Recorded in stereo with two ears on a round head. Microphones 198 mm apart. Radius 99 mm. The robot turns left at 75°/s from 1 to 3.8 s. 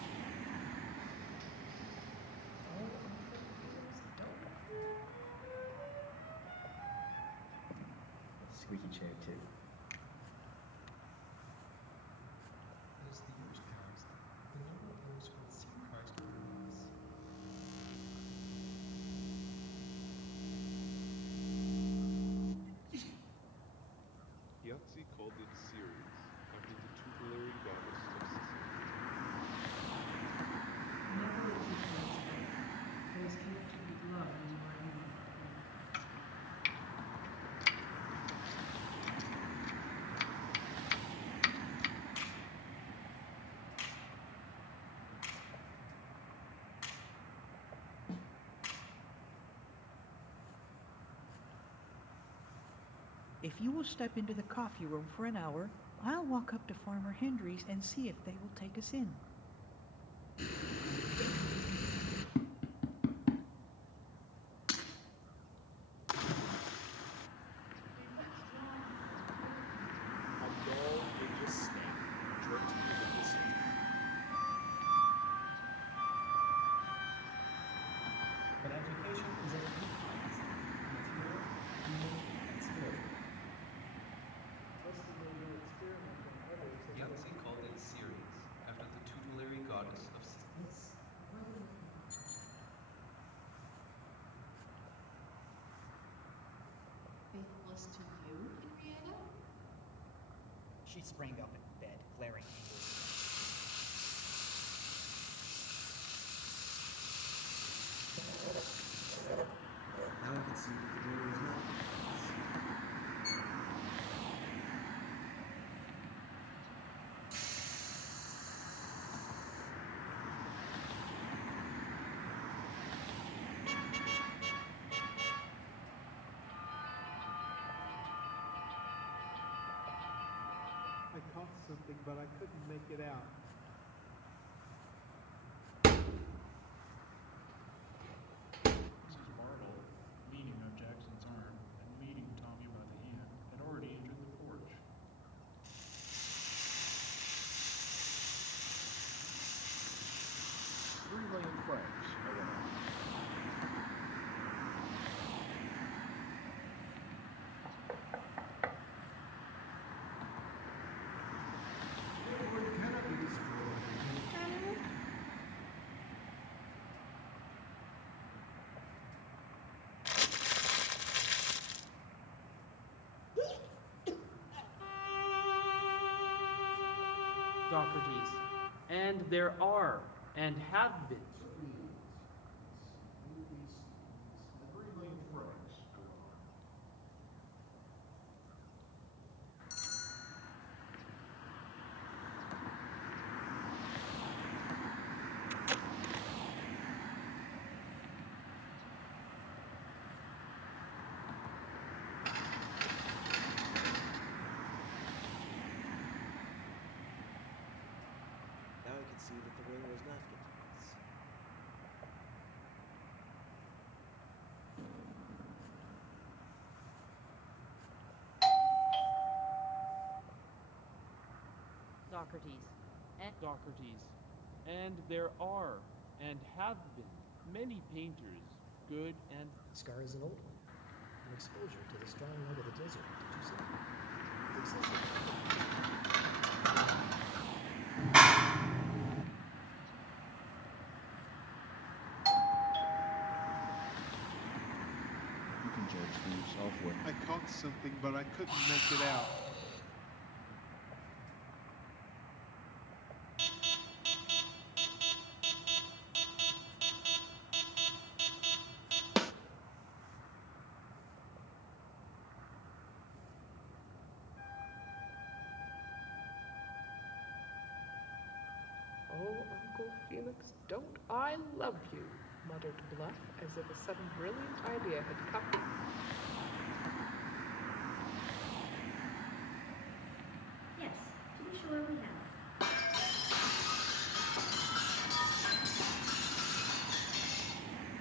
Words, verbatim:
Squeaky chair too. As the years passed, the number of those who would seek Christ grew less. Piazzi called it Ceres, after the tutelary goddess of Sicily. Never a tutelary spirit, but is connected with love and more immediate pain. If you will step into the coffee room for an hour, I'll walk up to Farmer Hendry's and see if they will take us in. A dull, hideous snap jerked through the distant. But education is of three kinds: material, human, and spiritual. Lest we may go experimenting others. Piazzi called it Ceres, after the tutelary goddess of Sicily. It's more than we can do. Faithless to you, Henrietta? She sprang up in bed, glaring angrily. Now I can see that the rumor was nothing but false. I caught something, but I couldn't make it out. Missus Bartle, leaning on Jackson's arm and leading Tommy by the hand, had already entered the porch. Three million francs, I went on. Therefore, it cannot be destroyed by the wind. Help! Socrates, and there are, and have been. Please, please, please, please. Three million francs, I went on. Now I could see that the ring was not continuous. Socrates, and Socrates, and there are, and have been, many painters, good and... The scar is an old one. An exposure to the strong light of the desert, did you say? With excessive... You can judge for yourself what... I caught something, but I couldn't make it out. Oh, Uncle Felix, don't I love you, muttered Bluff, as if a sudden brilliant idea had come. Yes, to be sure we have.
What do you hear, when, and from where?
2.6 s a woman speaking: 165° right, 4.5 m; by 4.6 s 110° left, 4.5 m
4.7 s a flute: 20° left (ahead or behind), 5 m
7.7 s a squeak: 65° left (ahead or behind), 2 m
9.9 s a finger snap: 15° left (ahead or behind), 1.3 m
13.0 s a man speaking: 55° left (ahead or behind), 4 m
16.2 s a microwave: 70° left (ahead or behind), 1.6 m
22.6 s a sneeze: 50° right (ahead or behind), 8.5 m
24.6 s a man speaking: 40° left (ahead or behind), 1.6 m
31.1 s a woman speaking: 65° left (ahead or behind), 7.5 m
35.9 s chopping: 50° left (ahead or behind), 0.9 m
42.1 s a crack: 65° left (ahead or behind), 6.5 m
48.1 s a snare drum: 25° left (ahead or behind), 1.1 m
53.4 s a man speaking: 5° left (ahead or behind), 0.9 m
60.4 s breathing: 40° left (ahead or behind), 2.5 m
62.4 s tapping: 45° left (ahead or behind), 0.6 m
64.7 s breaking glass: 90° left, 6 m
66.1 s a splash: 60° left (ahead or behind), 0.6 m
68.0 s a woman speaking: 65° right (ahead or behind), 4.5 m
70.4 s a man speaking: 70° left (ahead or behind), 2 m
72.5 s a flute: 65° left (ahead or behind), 8 m
78.6 s a man speaking: 10° left (ahead or behind), 5 m
84.8 s a man speaking: 60° left (ahead or behind), 3.5 m
86.9 s a man speaking: 70° left (ahead or behind), 4.5 m
90.5 s a man speaking: 75° left (ahead or behind), 10 m
92.1 s a bicycle bell: 55° left (ahead or behind), 4.5 m
97.3 s a woman speaking: 40° right (ahead or behind), 9 m
100.9 s a man speaking: 35° left (ahead or behind), 2.5 m
102.4 s frying: 80° left, 8.5 m
108.2 s writing: 40° right (ahead or behind), 2 m
110.2 s a man speaking: 15° left (ahead or behind), 7 m
113.2 s a violin: 55° left (ahead or behind), 0.7 m
117.3 s a hiss: 40° right (ahead or behind), 3.5 m
123.6 s a car horn: 30° right (ahead or behind), 7 m
126.4 s a bell: 25° right (ahead or behind), 9 m
131.1 s a man speaking: 10° left (ahead or behind), 2.5 m
135.8 s a thud: 40° right (ahead or behind), 0.7 m
139.0 s a man speaking: 75° left (ahead or behind), 5 m
145.6 s frying: 35° left (ahead or behind), 6.5 m
151.1 s a man speaking: 30° right (ahead or behind), 1.4 m
157.7 s knocking: 10° right (ahead or behind), 0.7 m
162.2 s a man speaking: 65° left (ahead or behind), 4.5 m
164.3 s a child speaking: 5° left (ahead or behind), 1.7 m
170.1 s crumpling: 55° left (ahead or behind), 1.4 m
173.4 s a shout: 30° left (ahead or behind), 2.5 m
174.8 s a violin: 65° left (ahead or behind), 1.7 m
177.7 s a man speaking: 60° left (ahead or behind), 2 m
181.3 s a man speaking: 40° left (ahead or behind), 8 m
184.7 s a man speaking: 30° left (ahead or behind), 8.5 m
189.7 s a bell: 85° left, 2.5 m
195.5 s tape being pulled: 10° right (ahead or behind), 0.9 m
202.2 s footsteps: 35° right (ahead or behind), 4 m; by 204.2 s 45° right (ahead or behind), 5.5 m
208.8 s a man speaking: 35° right (ahead or behind), 1.0 m
214.8 s an explosion: 25° right (ahead or behind), 1.1 m
218.4 s a doorbell: centre (ahead or behind), 1.5 m
222.1 s a man speaking: 5° left (ahead or behind), 0.8 m
223.4 s a man speaking: 25° right (ahead or behind), 0.7 m
229.7 s a man speaking: 45° left (ahead or behind), 2.5 m
234.8 s footsteps: 60° right (ahead or behind), 5 m; by 237.5 s 75° right (ahead or behind), 2.5 m
238.0 s a clap: 5° right (ahead or behind), 1.5 m
242.2 s a doorbell: 15° right (ahead or behind), 1.2 m
245.6 s a man speaking: 20° left (ahead or behind), 0.9 m
247.0 s a man speaking: centre (ahead or behind), 1.6 m
248.5 s a scream: 25° left (ahead or behind), 4.5 m
253.4 s an alarm: 30° right (ahead or behind), 6 m
259.2 s a snare drum: centre (ahead or behind), 0.9 m
264.4 s a flute: 70° left (ahead or behind), 7.5 m
269.1 s a woman speaking: 10° left (ahead or behind), 2 m
275.5 s a snare drum: 80° right, 0.7 m
280.8 s a woman speaking: 10° left (ahead or behind), 9 m
282.6 s breaking glass: 80° left, 4 m